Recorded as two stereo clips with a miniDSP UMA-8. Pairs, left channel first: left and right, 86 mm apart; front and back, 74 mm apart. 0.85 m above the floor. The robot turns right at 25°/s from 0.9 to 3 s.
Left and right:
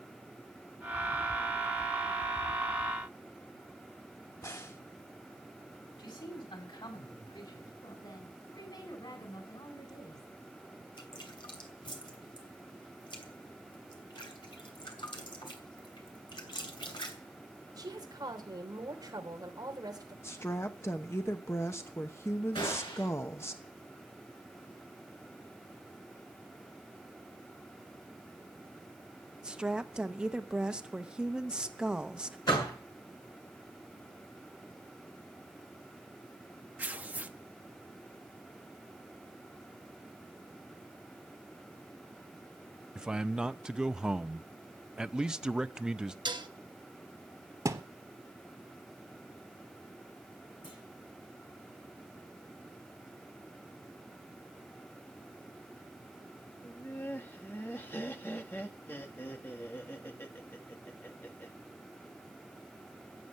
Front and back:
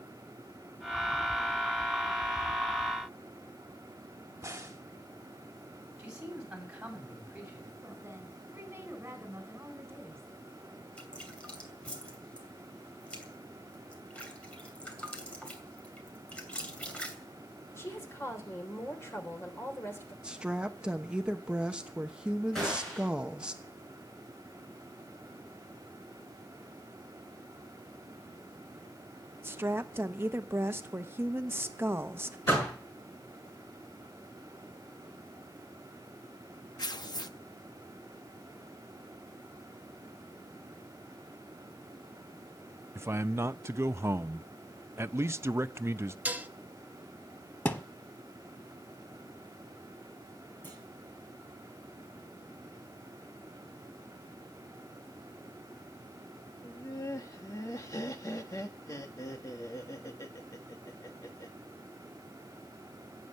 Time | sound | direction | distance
4.4 | a crack | 135° left | 2.5 m
6.0 | a man speaking | 105° left | 6 m
7.8 | a woman speaking | 120° left | 4.5 m
11.0 | dripping | 70° left | 2.5 m
17.8 | a woman speaking | 55° right | 3.5 m
20.2 | a woman speaking | 115° left | 1.0 m
22.6 | a gunshot | 80° left | 8.5 m
29.4 | a woman speaking | 160° right | 0.9 m
32.5 | a door slam | 60° left | 7 m
36.8 | tearing paper | 20° right | 0.7 m
43.0 | a man speaking | 165° right | 0.5 m
46.2 | dishes clattering | 115° right | 0.7 m
47.6 | a thud | 60° right | 1.0 m
50.6 | a clunk | 65° left | 7.5 m
56.6 | laughter | 30° left | 1.7 m